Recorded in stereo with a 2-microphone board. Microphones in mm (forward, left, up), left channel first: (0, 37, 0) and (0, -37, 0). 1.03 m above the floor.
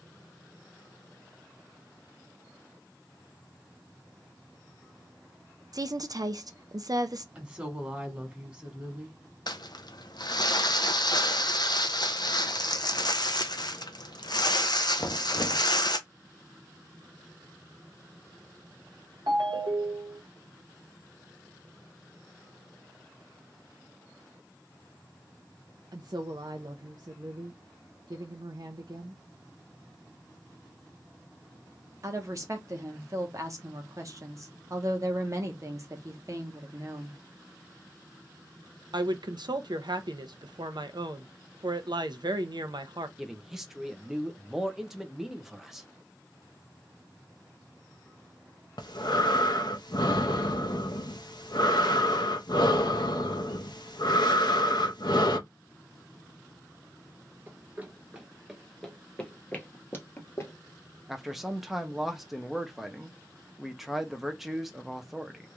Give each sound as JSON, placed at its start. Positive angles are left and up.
{"t": 5.7, "sound": "a woman speaking", "side_deg": -55, "distance_m": 0.6}
{"t": 7.3, "sound": "a woman speaking", "side_deg": -15, "distance_m": 1.5}
{"t": 9.5, "sound": "crumpling", "side_deg": 65, "distance_m": 0.5}
{"t": 15.0, "sound": "knocking", "side_deg": 45, "distance_m": 0.7}
{"t": 19.3, "sound": "a ringtone", "side_deg": -75, "distance_m": 1.3}
{"t": 25.9, "sound": "a woman speaking", "side_deg": -65, "distance_m": 0.6}
{"t": 32.0, "sound": "a woman speaking", "side_deg": -45, "distance_m": 1.0}
{"t": 38.9, "sound": "a woman speaking", "side_deg": -70, "distance_m": 0.6}
{"t": 43.2, "sound": "a man speaking", "side_deg": -5, "distance_m": 0.7}
{"t": 48.8, "sound": "breathing", "side_deg": 70, "distance_m": 0.6}
{"t": 57.5, "sound": "running footsteps", "side_deg": -25, "distance_m": 1.1}
{"t": 61.1, "sound": "a man speaking", "side_deg": -5, "distance_m": 0.7}